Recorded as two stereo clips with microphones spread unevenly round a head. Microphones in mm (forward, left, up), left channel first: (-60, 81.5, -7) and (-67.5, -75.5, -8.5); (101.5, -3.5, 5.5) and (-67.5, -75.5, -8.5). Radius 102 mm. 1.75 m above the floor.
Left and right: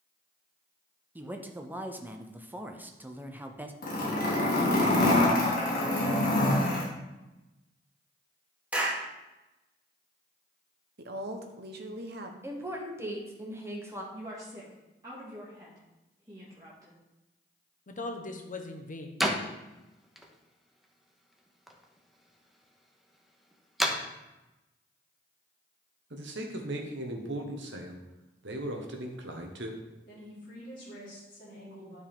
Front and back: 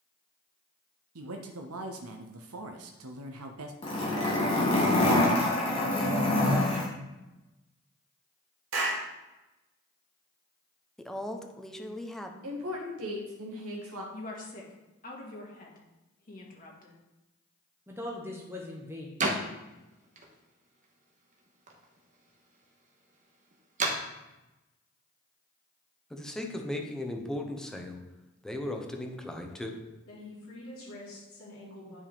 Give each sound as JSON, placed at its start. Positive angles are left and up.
{"t": 1.1, "sound": "a man speaking", "azimuth_deg": -175, "distance_m": 0.7}
{"t": 3.8, "sound": "a zipper", "azimuth_deg": 75, "distance_m": 2.5}
{"t": 8.7, "sound": "a clap", "azimuth_deg": -175, "distance_m": 2.0}
{"t": 11.0, "sound": "a woman speaking", "azimuth_deg": -65, "distance_m": 0.9}
{"t": 12.4, "sound": "a woman speaking", "azimuth_deg": -165, "distance_m": 1.8}
{"t": 14.1, "sound": "a woman speaking", "azimuth_deg": -20, "distance_m": 1.8}
{"t": 17.9, "sound": "a woman speaking", "azimuth_deg": 125, "distance_m": 1.1}
{"t": 19.2, "sound": "a door slam", "azimuth_deg": 180, "distance_m": 1.0}
{"t": 26.1, "sound": "a man speaking", "azimuth_deg": -65, "distance_m": 1.1}
{"t": 30.1, "sound": "a woman speaking", "azimuth_deg": 35, "distance_m": 4.0}